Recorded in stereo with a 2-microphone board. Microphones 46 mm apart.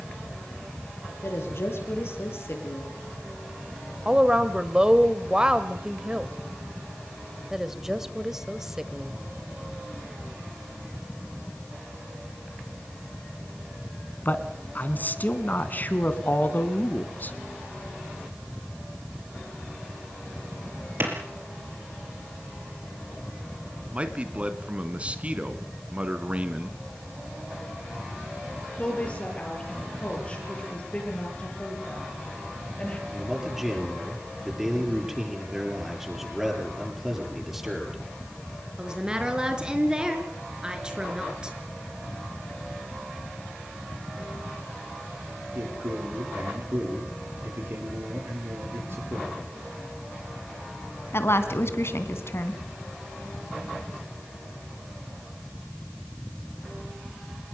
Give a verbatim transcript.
That is just what it says, sickening. All around were low, wild-looking hills. That is just what is so sickening. But I'm still not sure of all the rules. Might be bled from a mosquito, muttered Raymond. So they set out in a coach which was big enough to hold them. And in the month of January, the daily routine of their lives was rather unpleasantly disturbed. Was the matter allowed to end there? I trow not. It grew and grew. It became more and more insupportable. At last, it was Grushenka's turn.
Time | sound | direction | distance
1.2 | a woman speaking | 60° left (ahead or behind) | 7 m
4.0 | a woman speaking | 20° right (ahead or behind) | 1.4 m
7.5 | a woman speaking | 10° right (ahead or behind) | 1.5 m
14.2 | a man speaking | 40° left (ahead or behind) | 2.5 m
21.0 | a clap | 55° right (ahead or behind) | 6 m
23.9 | a man speaking | 30° right (ahead or behind) | 2.5 m
28.8 | a woman speaking | 25° left (ahead or behind) | 8 m
33.1 | a man speaking | 5° right (ahead or behind) | 8.5 m
38.8 | a woman speaking | 20° right (ahead or behind) | 4 m
45.5 | a man speaking | 60° right (ahead or behind) | 7.5 m
51.1 | a woman speaking | 65° left (ahead or behind) | 3 m